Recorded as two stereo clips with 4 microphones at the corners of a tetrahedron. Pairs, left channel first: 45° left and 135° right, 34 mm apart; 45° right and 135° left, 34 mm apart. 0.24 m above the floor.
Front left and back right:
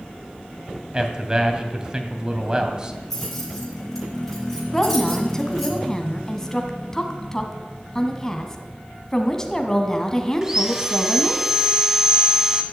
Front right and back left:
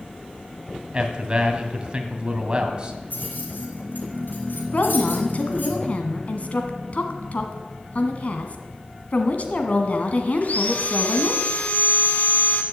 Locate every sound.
0.9 s a man speaking: 170° left, 1.9 m
3.1 s keys jangling: 35° right, 5 m
4.7 s a woman speaking: 25° right, 1.8 m
10.4 s sawing: 65° right, 1.4 m